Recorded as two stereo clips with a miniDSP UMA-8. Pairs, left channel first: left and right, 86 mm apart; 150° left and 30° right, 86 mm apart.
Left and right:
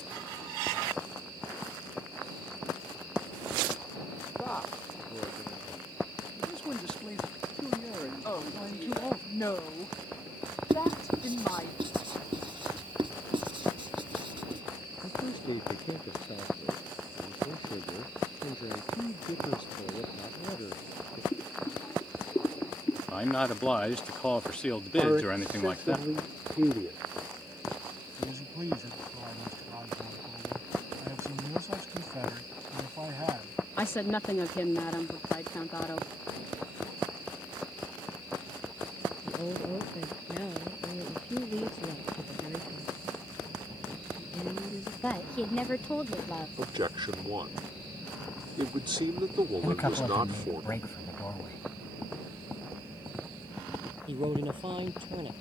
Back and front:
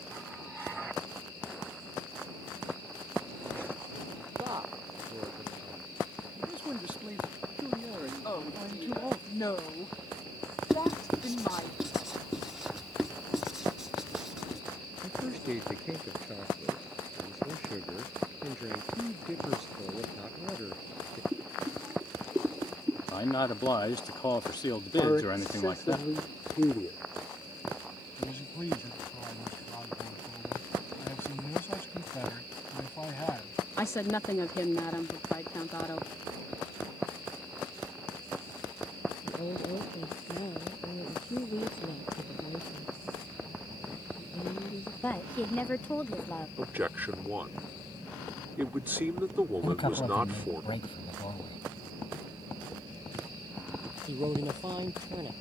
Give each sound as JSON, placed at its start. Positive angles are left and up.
{"t": 4.4, "sound": "a man speaking", "azimuth_deg": 15}
{"t": 6.4, "sound": "a man speaking", "azimuth_deg": 25}
{"t": 8.2, "sound": "a woman speaking", "azimuth_deg": 130}
{"t": 10.7, "sound": "writing", "azimuth_deg": -115}
{"t": 15.0, "sound": "a man speaking", "azimuth_deg": 55}
{"t": 21.3, "sound": "boiling", "azimuth_deg": 40}
{"t": 23.1, "sound": "a man speaking", "azimuth_deg": 165}
{"t": 25.0, "sound": "a man speaking", "azimuth_deg": -160}
{"t": 28.2, "sound": "a man speaking", "azimuth_deg": -145}
{"t": 33.8, "sound": "a woman speaking", "azimuth_deg": 130}
{"t": 39.2, "sound": "a woman speaking", "azimuth_deg": 175}
{"t": 45.0, "sound": "a woman speaking", "azimuth_deg": 140}
{"t": 46.6, "sound": "a man speaking", "azimuth_deg": -95}
{"t": 49.6, "sound": "a man speaking", "azimuth_deg": 150}
{"t": 54.1, "sound": "a man speaking", "azimuth_deg": -70}